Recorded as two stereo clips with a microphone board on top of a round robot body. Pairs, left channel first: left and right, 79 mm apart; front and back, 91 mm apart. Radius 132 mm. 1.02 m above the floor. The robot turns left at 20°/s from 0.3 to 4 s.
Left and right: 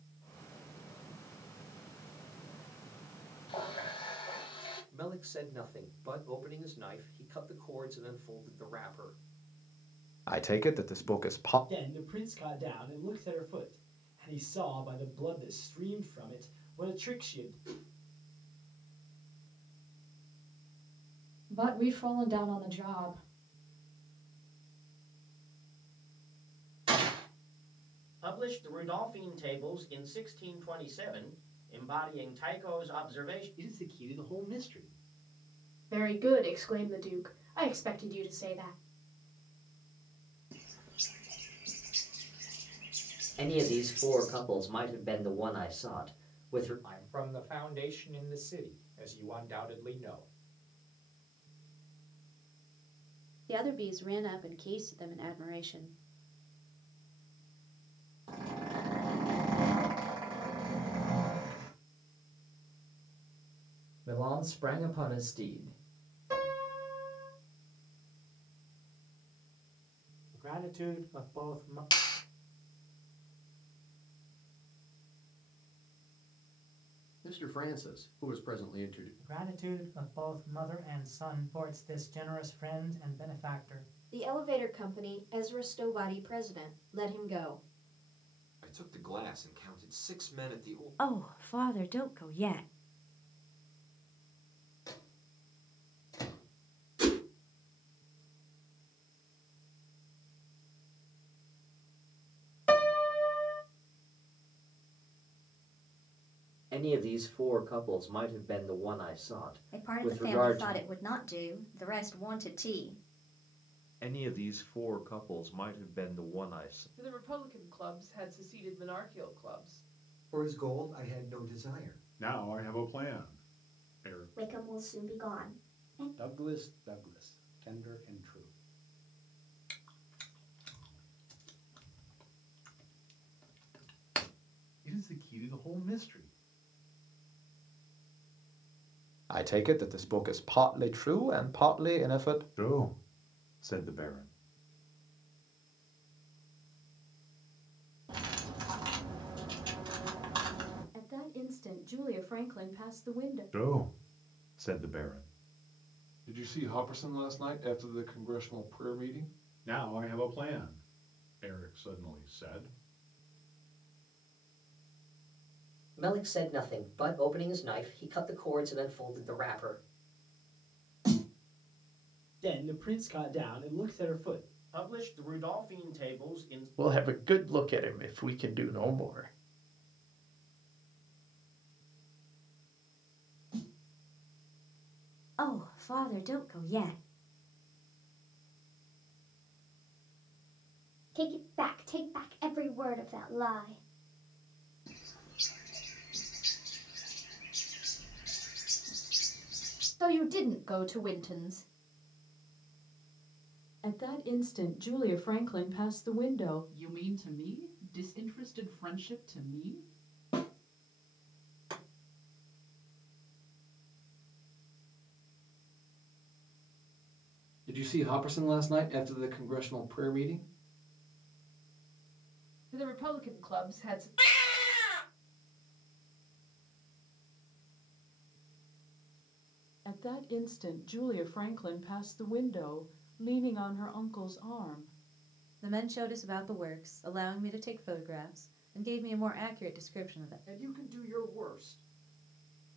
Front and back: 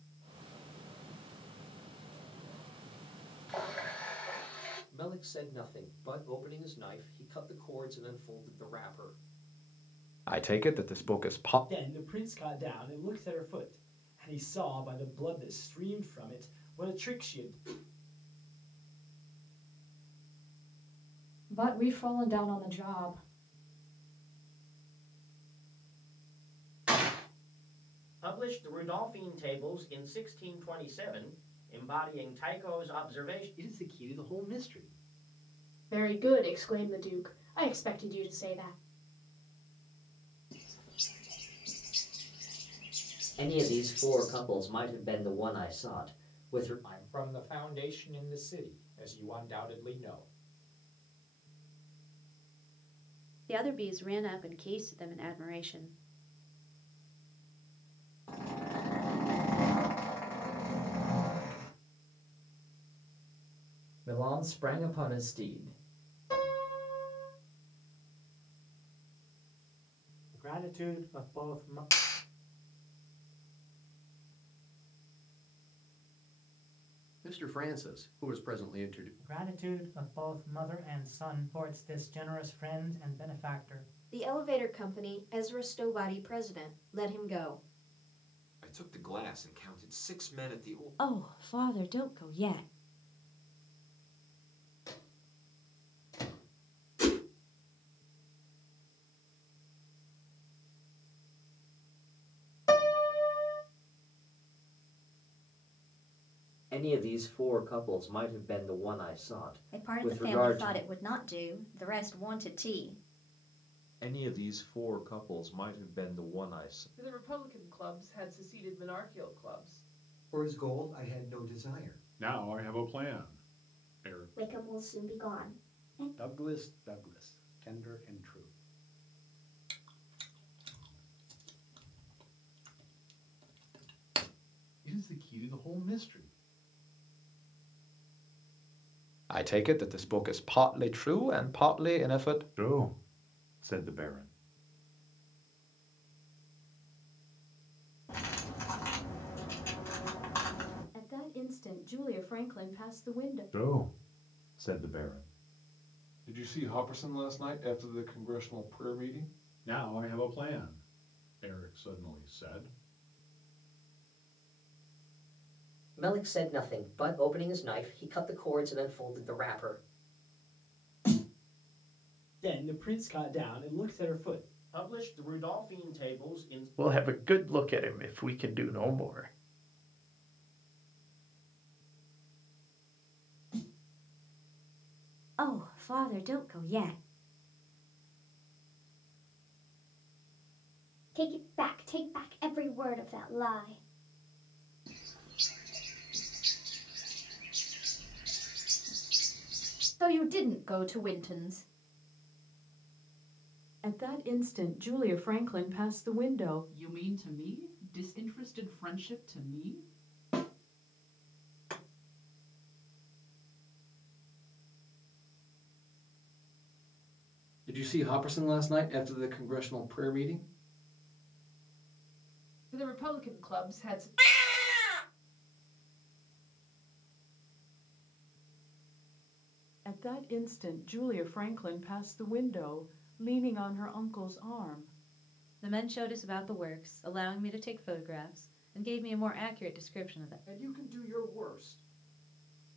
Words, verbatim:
Melik said nothing, but opening his knife, he cut the cords and unfolded the wrapper. I take it that this book is po- Then the prince got down and looked at her foot, and he saw by the blood that streamed from it what a trick she had done. But we've fallen down on the job. Published the Rudolphine Tables in sixteen twenty-seven, embodying Tycho's observation. It is the key to the whole mystery. Very good, exclaimed the Duke. I expected you to say that. Any of these four couples might have been the one I sought. With her- I'm from the Foundation in the city, as you undoubtedly know. The other bees ran up and gazed at them in admiration. Milan sprang upon his steed. The gratitude of both mo- Mister Francis, who was presently introduced. The gratitude of both mother and son towards this generous friend and benefactor. The elevator company, Ezra Stowbody president, let him go. I took the glass and counted six men at the oar. Oh, Father, don't go yet. Any of these four couples might have been the one I sought. A part of the family thought it would not do. The rest wanted tea. Any of these four couples might have been the one I sought. The Republican clubs had seceded monarchical clubs. For his gold, I had no desire. Now I have a plan. Eric. Wickham will soon be gone. Douglas, Douglas, tender and true. It is the key to the whole mystery. I take it that this book is partly true and partly an effort. True, said the Baron. At that instant, Julia Franklin passed the window. True, said the Baron. Did you see Hopperson last night after the congressional prayer meeting? Now I have a plan, Eric suddenly said. Melik said nothing, but opening his knife, he cut the cords and unfolded the wrapper. Then the prince got down and looked at her foot. Published the Rudolphine Tables in... We'll have a good look at him if we can do no more. Oh, Father, don't go yet. Take it back. Take back every word of that lie. So you didn't go to Winton's. At that instant, Julia Franklin passed the window. You mean to me? Disinterested friendship to me? Did you see Hopperson last night after the congressional prayer meeting? The Republican clubs had... At that instant, Julia Franklin passed the window, leaning on her uncle's arm. The men showed us about the works, allowing me to take photographs, and gave me a more accurate description of that. And you can do your worst.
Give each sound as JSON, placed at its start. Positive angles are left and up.
{"t": 3.5, "sound": "a running tap", "azimuth_deg": 85, "distance_m": 0.5}
{"t": 4.9, "sound": "a man speaking", "azimuth_deg": -30, "distance_m": 1.2}
{"t": 10.3, "sound": "a man speaking", "azimuth_deg": 55, "distance_m": 0.5}
{"t": 11.7, "sound": "a man speaking", "azimuth_deg": -85, "distance_m": 1.3}
{"t": 17.6, "sound": "a whoosh", "azimuth_deg": -70, "distance_m": 0.7}
{"t": 21.5, "sound": "a woman speaking", "azimuth_deg": -70, "distance_m": 1.3}
{"t": 26.9, "sound": "a gunshot", "azimuth_deg": -105, "distance_m": 0.7}
{"t": 28.2, "sound": "a man speaking", "azimuth_deg": -70, "distance_m": 1.8}
{"t": 33.6, "sound": "a man speaking", "azimuth_deg": -80, "distance_m": 2.0}
{"t": 35.9, "sound": "a woman speaking", "azimuth_deg": -50, "distance_m": 1.5}
{"t": 40.5, "sound": "a bird", "azimuth_deg": -25, "distance_m": 0.6}
{"t": 43.4, "sound": "a man speaking", "azimuth_deg": -10, "distance_m": 1.2}
{"t": 46.8, "sound": "a man speaking", "azimuth_deg": -30, "distance_m": 1.5}
{"t": 53.5, "sound": "a woman speaking", "azimuth_deg": -105, "distance_m": 0.7}
{"t": 58.3, "sound": "a zipper", "azimuth_deg": -70, "distance_m": 1.5}
{"t": 64.1, "sound": "a man speaking", "azimuth_deg": -115, "distance_m": 0.8}
{"t": 66.3, "sound": "a piano", "azimuth_deg": -45, "distance_m": 1.9}
{"t": 70.3, "sound": "a man speaking", "azimuth_deg": -75, "distance_m": 2.0}
{"t": 71.9, "sound": "a clap", "azimuth_deg": 60, "distance_m": 0.7}
{"t": 77.2, "sound": "a man speaking", "azimuth_deg": 85, "distance_m": 0.6}
{"t": 79.2, "sound": "a man speaking", "azimuth_deg": -115, "distance_m": 1.1}
{"t": 84.1, "sound": "a woman speaking", "azimuth_deg": -90, "distance_m": 1.2}
{"t": 88.6, "sound": "a man speaking", "azimuth_deg": -80, "distance_m": 1.2}
{"t": 91.0, "sound": "a woman speaking", "azimuth_deg": 25, "distance_m": 0.5}
{"t": 94.9, "sound": "a microwave", "azimuth_deg": 50, "distance_m": 0.6}
{"t": 97.0, "sound": "a whoosh", "azimuth_deg": -60, "distance_m": 2.5}
{"t": 102.7, "sound": "a piano", "azimuth_deg": 25, "distance_m": 0.7}
{"t": 106.7, "sound": "a man speaking", "azimuth_deg": -75, "distance_m": 2.0}
{"t": 109.7, "sound": "a woman speaking", "azimuth_deg": 50, "distance_m": 1.0}
{"t": 114.0, "sound": "a man speaking", "azimuth_deg": 30, "distance_m": 0.7}
{"t": 117.0, "sound": "a woman speaking", "azimuth_deg": -55, "distance_m": 1.9}
{"t": 120.3, "sound": "a man speaking", "azimuth_deg": -45, "distance_m": 1.9}
{"t": 122.2, "sound": "a man speaking", "azimuth_deg": 115, "distance_m": 0.8}
{"t": 124.4, "sound": "a woman speaking", "azimuth_deg": -45, "distance_m": 1.7}
{"t": 126.2, "sound": "a man speaking", "azimuth_deg": -80, "distance_m": 0.8}
{"t": 129.7, "sound": "chewing", "azimuth_deg": 165, "distance_m": 0.7}
{"t": 134.8, "sound": "a man speaking", "azimuth_deg": 35, "distance_m": 1.0}
{"t": 139.3, "sound": "a man speaking", "azimuth_deg": -95, "distance_m": 0.6}
{"t": 142.6, "sound": "a man speaking", "azimuth_deg": 115, "distance_m": 0.6}
{"t": 148.1, "sound": "cutlery clinking", "azimuth_deg": -65, "distance_m": 0.7}
{"t": 150.9, "sound": "a woman speaking", "azimuth_deg": -50, "distance_m": 1.1}
{"t": 153.5, "sound": "a man speaking", "azimuth_deg": -5, "distance_m": 0.7}
{"t": 156.3, "sound": "a man speaking", "azimuth_deg": -60, "distance_m": 2.0}
{"t": 159.7, "sound": "a man speaking", "azimuth_deg": -20, "distance_m": 1.2}
{"t": 166.0, "sound": "a man speaking", "azimuth_deg": -75, "distance_m": 2.0}
{"t": 171.1, "sound": "a snare drum", "azimuth_deg": -65, "distance_m": 1.4}
{"t": 172.4, "sound": "a man speaking", "azimuth_deg": -60, "distance_m": 1.9}
{"t": 174.7, "sound": "a man speaking", "azimuth_deg": -45, "distance_m": 1.3}
{"t": 176.8, "sound": "a man speaking", "azimuth_deg": -110, "distance_m": 0.5}
{"t": 183.5, "sound": "a snare drum", "azimuth_deg": -80, "distance_m": 1.7}
{"t": 185.4, "sound": "a woman speaking", "azimuth_deg": 120, "distance_m": 0.8}
{"t": 191.2, "sound": "a woman speaking", "azimuth_deg": -55, "distance_m": 2.0}
{"t": 194.9, "sound": "a bird", "azimuth_deg": 140, "distance_m": 0.7}
{"t": 200.0, "sound": "a woman speaking", "azimuth_deg": -115, "distance_m": 1.0}
{"t": 203.8, "sound": "a woman speaking", "azimuth_deg": 110, "distance_m": 0.8}
{"t": 206.7, "sound": "a woman speaking", "azimuth_deg": -90, "distance_m": 1.6}
{"t": 210.3, "sound": "a snare drum", "azimuth_deg": 85, "distance_m": 0.7}
{"t": 211.7, "sound": "chopping", "azimuth_deg": -75, "distance_m": 2.0}
{"t": 217.7, "sound": "a man speaking", "azimuth_deg": -80, "distance_m": 2.0}
{"t": 222.7, "sound": "a woman speaking", "azimuth_deg": -85, "distance_m": 1.8}
{"t": 224.2, "sound": "a baby crying", "azimuth_deg": 90, "distance_m": 1.0}
{"t": 229.8, "sound": "a woman speaking", "azimuth_deg": 65, "distance_m": 0.7}
{"t": 235.6, "sound": "a woman speaking", "azimuth_deg": -70, "distance_m": 0.7}
{"t": 240.5, "sound": "a woman speaking", "azimuth_deg": -75, "distance_m": 2.5}